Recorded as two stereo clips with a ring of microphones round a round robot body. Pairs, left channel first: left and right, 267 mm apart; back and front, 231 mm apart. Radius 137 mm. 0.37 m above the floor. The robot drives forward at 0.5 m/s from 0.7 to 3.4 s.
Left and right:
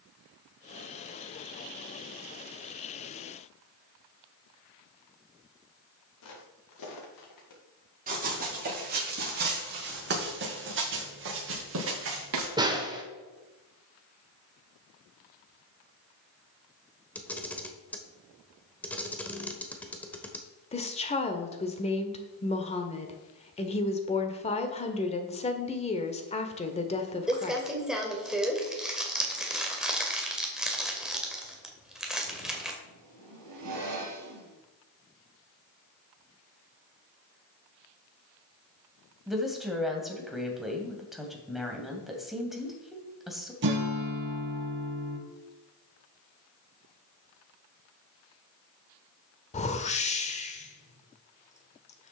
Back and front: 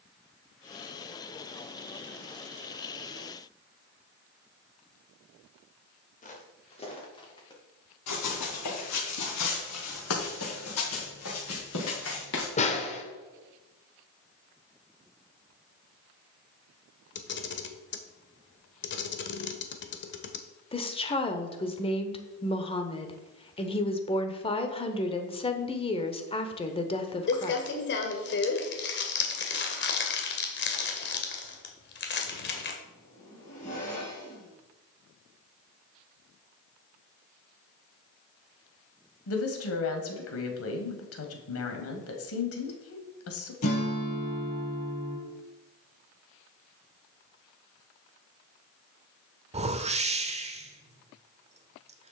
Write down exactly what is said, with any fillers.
This child was named Mohammed, and he was born five hundred seventy years after the death of Christ. Disgusting sound of food. The visitor answered gravely, with a touch of merriment that seemed to indicate a support.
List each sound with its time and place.
6.2 s footsteps: 125° left, 3.5 m; by 7.6 s 105° left, 5 m
8.1 s running footsteps: 150° right, 6 m; by 12.5 s 130° right, 4.5 m
12.6 s a snare drum: 150° right, 1.5 m
17.1 s a camera shutter: 175° left, 1.3 m
20.7 s a woman speaking: 135° left, 1.3 m
27.3 s crumpling: 175° right, 1.9 m
32.8 s a zipper: 115° right, 5.5 m
39.3 s a woman speaking: straight behind, 2 m
43.6 s a guitar: 140° right, 5 m
49.5 s a whoosh: 40° left, 1.1 m